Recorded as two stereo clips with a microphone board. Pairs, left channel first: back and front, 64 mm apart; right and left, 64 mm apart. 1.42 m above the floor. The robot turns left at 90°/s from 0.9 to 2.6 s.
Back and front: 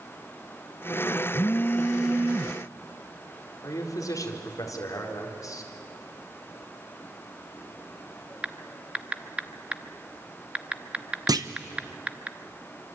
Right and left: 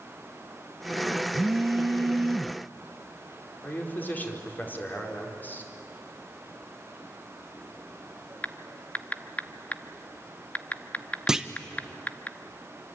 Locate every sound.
1.3 s a phone buzzing: 145° left, 0.6 m; by 2.6 s 30° left, 0.6 m
3.6 s a man speaking: 150° right, 4 m
8.4 s typing on a keyboard: 50° right, 0.9 m
11.3 s a clunk: 10° left, 1.0 m